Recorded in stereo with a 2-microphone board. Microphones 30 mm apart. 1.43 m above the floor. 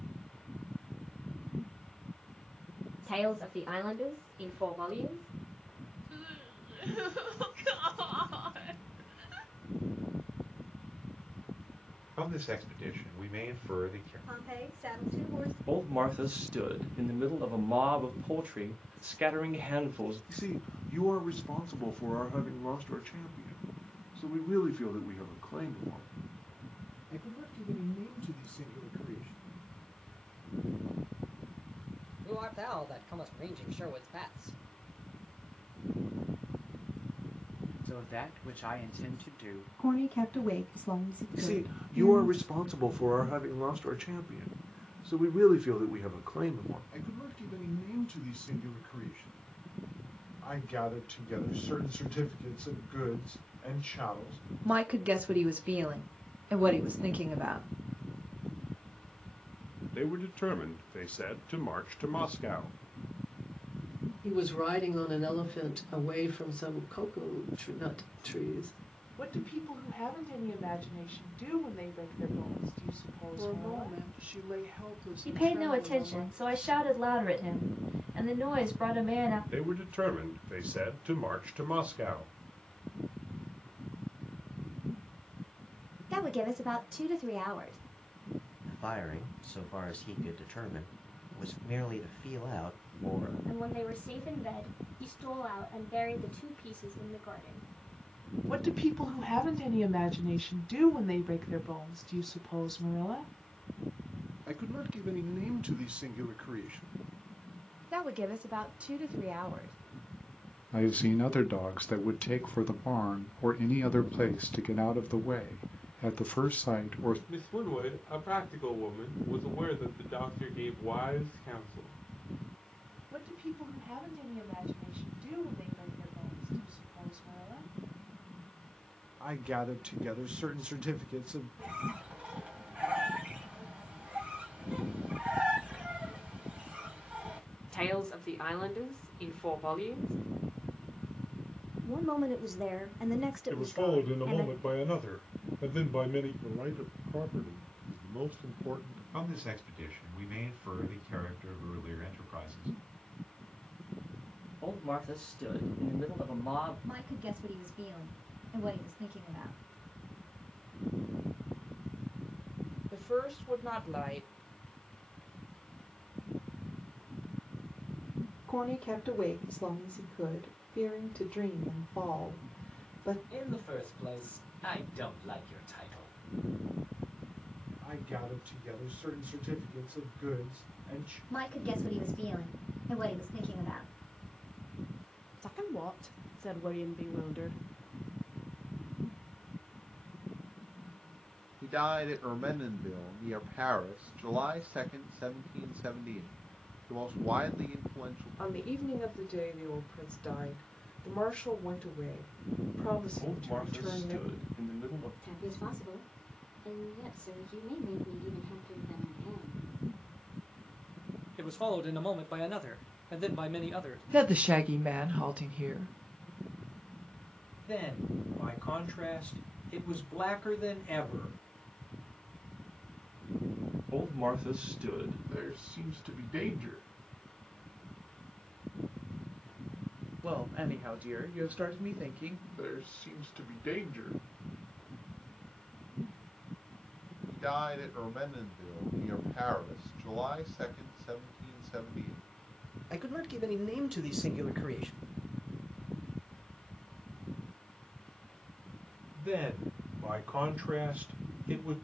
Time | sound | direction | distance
3.1 | a woman speaking | 10° left (ahead or behind) | 0.6 m
6.1 | crying | 55° right (ahead or behind) | 0.7 m
12.2 | a man speaking | 75° right (ahead or behind) | 1.4 m
14.3 | a woman speaking | 75° right (ahead or behind) | 1.2 m
15.7 | a man speaking | 65° right (ahead or behind) | 0.9 m
20.3 | a man speaking | 45° left (ahead or behind) | 1.0 m
27.1 | a man speaking | 70° left (ahead or behind) | 1.3 m
32.2 | a man speaking | 25° right (ahead or behind) | 0.9 m
37.9 | a man speaking | 70° left (ahead or behind) | 0.7 m
39.8 | a woman speaking | 80° left | 1.6 m
41.4 | a man speaking | 25° right (ahead or behind) | 0.8 m
46.9 | a man speaking | 45° left (ahead or behind) | 2 m
50.4 | a man speaking | 50° left (ahead or behind) | 1.9 m
54.6 | a woman speaking | 70° right (ahead or behind) | 0.9 m
60.0 | a man speaking | 55° left (ahead or behind) | 0.6 m
64.2 | a woman speaking | 45° left (ahead or behind) | 1.2 m
69.2 | a woman speaking | 75° left (ahead or behind) | 1.5 m
73.4 | a woman speaking | 60° right (ahead or behind) | 0.9 m
75.2 | a woman speaking | 40° right (ahead or behind) | 1.4 m
79.5 | a man speaking | 55° right (ahead or behind) | 1.0 m
86.1 | a woman speaking | 10° right (ahead or behind) | 0.6 m
88.7 | a man speaking | 45° left (ahead or behind) | 0.9 m
93.5 | a woman speaking | 80° left | 2 m
98.5 | a woman speaking | 10° left (ahead or behind) | 1.1 m
104.5 | a man speaking | 45° right (ahead or behind) | 0.7 m
107.9 | a woman speaking | 50° right (ahead or behind) | 0.7 m
110.7 | a man speaking | 65° left (ahead or behind) | 0.6 m
117.3 | a man speaking | 75° left (ahead or behind) | 1.2 m
123.1 | a woman speaking | 50° right (ahead or behind) | 1.7 m
129.2 | a man speaking | 35° right (ahead or behind) | 0.6 m
131.6 | a squeak | 60° right (ahead or behind) | 1.7 m
137.7 | a woman speaking | 35° left (ahead or behind) | 1.1 m
141.8 | a woman speaking | 10° right (ahead or behind) | 0.6 m
143.5 | a man speaking | 35° left (ahead or behind) | 0.7 m
146.4 | a man speaking | 80° right | 0.5 m
149.1 | a man speaking | 50° right (ahead or behind) | 2.0 m
154.6 | a man speaking | 45° left (ahead or behind) | 1.1 m
156.8 | a woman speaking | 75° right (ahead or behind) | 1.6 m
162.9 | a woman speaking | 5° right (ahead or behind) | 0.8 m
168.5 | a woman speaking | 65° left (ahead or behind) | 1.8 m
173.3 | a man speaking | 80° left | 2 m
177.8 | a man speaking | 75° right (ahead or behind) | 1.9 m
181.3 | a woman speaking | 45° left (ahead or behind) | 2 m
185.4 | a woman speaking | 30° left (ahead or behind) | 0.6 m
191.6 | a man speaking | 55° right (ahead or behind) | 0.6 m
198.4 | a woman speaking | 45° left (ahead or behind) | 1.3 m
203.2 | a man speaking | 35° left (ahead or behind) | 1.4 m
205.2 | a woman speaking | 60° left (ahead or behind) | 1.9 m
211.4 | a man speaking | 20° left (ahead or behind) | 0.8 m
214.1 | a woman speaking | 55° right (ahead or behind) | 0.5 m
217.6 | a man speaking | 60° left (ahead or behind) | 1.5 m
223.9 | a man speaking | 45° right (ahead or behind) | 1.5 m
225.3 | a man speaking | 50° right (ahead or behind) | 1.8 m
230.2 | a woman speaking | 65° right (ahead or behind) | 0.8 m
232.6 | a man speaking | 70° left (ahead or behind) | 1.5 m
237.3 | a man speaking | centre (ahead or behind) | 0.8 m
242.9 | a man speaking | 15° right (ahead or behind) | 0.8 m
249.2 | a man speaking | 80° right | 1.3 m